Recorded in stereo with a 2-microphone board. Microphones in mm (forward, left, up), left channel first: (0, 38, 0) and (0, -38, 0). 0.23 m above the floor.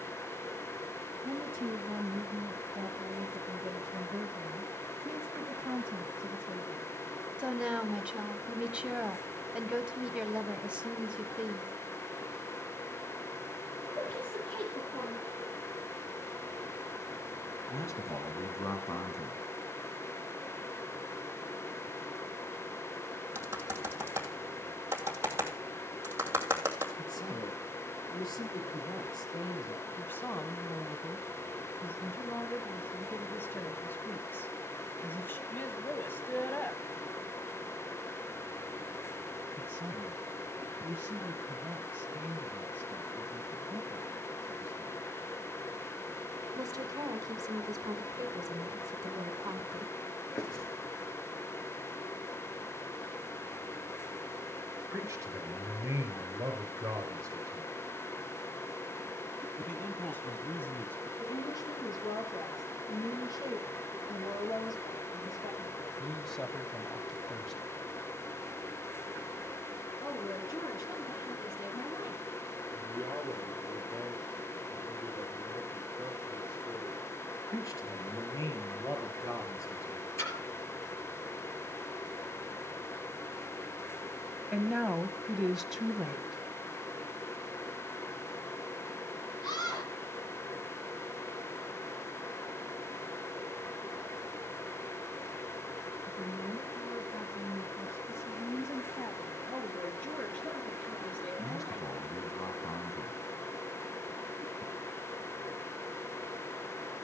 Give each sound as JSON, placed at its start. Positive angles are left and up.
{"t": 1.2, "sound": "a woman speaking", "side_deg": -30, "distance_m": 1.5}
{"t": 7.4, "sound": "a woman speaking", "side_deg": -15, "distance_m": 0.9}
{"t": 13.8, "sound": "a woman speaking", "side_deg": 25, "distance_m": 6.5}
{"t": 17.7, "sound": "a man speaking", "side_deg": 45, "distance_m": 2.0}
{"t": 23.4, "sound": "typing on a keyboard", "side_deg": -35, "distance_m": 2.5}
{"t": 27.0, "sound": "a man speaking", "side_deg": 70, "distance_m": 4.0}
{"t": 30.0, "sound": "a woman speaking", "side_deg": 30, "distance_m": 1.7}
{"t": 35.5, "sound": "a woman speaking", "side_deg": 30, "distance_m": 1.1}
{"t": 39.6, "sound": "a man speaking", "side_deg": -30, "distance_m": 1.0}
{"t": 46.5, "sound": "a woman speaking", "side_deg": -55, "distance_m": 1.8}
{"t": 50.4, "sound": "writing", "side_deg": 70, "distance_m": 4.5}
{"t": 54.9, "sound": "a man speaking", "side_deg": -40, "distance_m": 3.5}
{"t": 59.6, "sound": "a man speaking", "side_deg": 25, "distance_m": 1.5}
{"t": 61.2, "sound": "a woman speaking", "side_deg": 60, "distance_m": 4.5}
{"t": 66.0, "sound": "a man speaking", "side_deg": 5, "distance_m": 1.1}
{"t": 70.0, "sound": "a woman speaking", "side_deg": 60, "distance_m": 4.0}
{"t": 72.7, "sound": "a man speaking", "side_deg": 35, "distance_m": 4.5}
{"t": 77.5, "sound": "a man speaking", "side_deg": 50, "distance_m": 3.5}
{"t": 80.2, "sound": "a splash", "side_deg": 40, "distance_m": 3.0}
{"t": 84.5, "sound": "a woman speaking", "side_deg": -10, "distance_m": 1.0}
{"t": 89.4, "sound": "a scream", "side_deg": 60, "distance_m": 8.5}
{"t": 96.1, "sound": "a woman speaking", "side_deg": 35, "distance_m": 2.0}
{"t": 98.1, "sound": "a woman speaking", "side_deg": 40, "distance_m": 1.7}
{"t": 99.5, "sound": "a woman speaking", "side_deg": 20, "distance_m": 4.0}
{"t": 101.4, "sound": "a man speaking", "side_deg": 50, "distance_m": 1.4}